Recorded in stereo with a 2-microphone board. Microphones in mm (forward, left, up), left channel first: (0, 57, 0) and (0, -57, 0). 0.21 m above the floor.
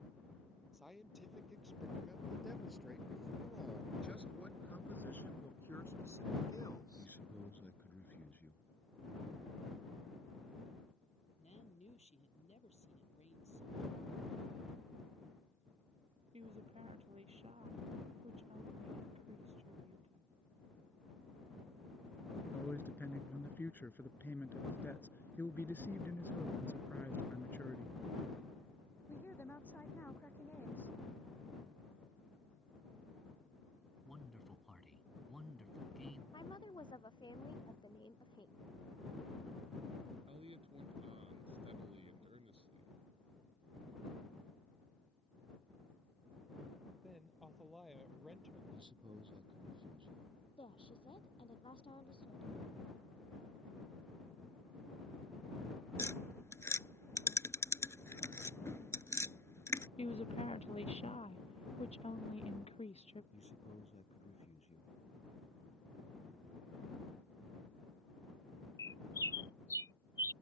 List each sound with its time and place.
0.7 s a man speaking: 5° right (ahead or behind); by 7.1 s 35° left (ahead or behind)
7.0 s a man speaking: 15° left (ahead or behind)
11.4 s a woman speaking: 70° left (ahead or behind)
16.3 s a woman speaking: 65° right (ahead or behind)
22.5 s a man speaking: 15° left (ahead or behind)
29.1 s a woman speaking: 20° left (ahead or behind)
34.0 s a man speaking: 5° left (ahead or behind)
36.3 s a woman speaking: 45° left (ahead or behind)
40.3 s a man speaking: 65° right (ahead or behind)
47.0 s a woman speaking: centre (ahead or behind)
48.7 s a man speaking: 45° right (ahead or behind)
50.6 s a woman speaking: 50° left (ahead or behind)
56.0 s tapping: 25° left (ahead or behind)
60.0 s a woman speaking: 65° left (ahead or behind)
63.3 s a man speaking: 75° left (ahead or behind)
68.8 s a bird: 30° left (ahead or behind)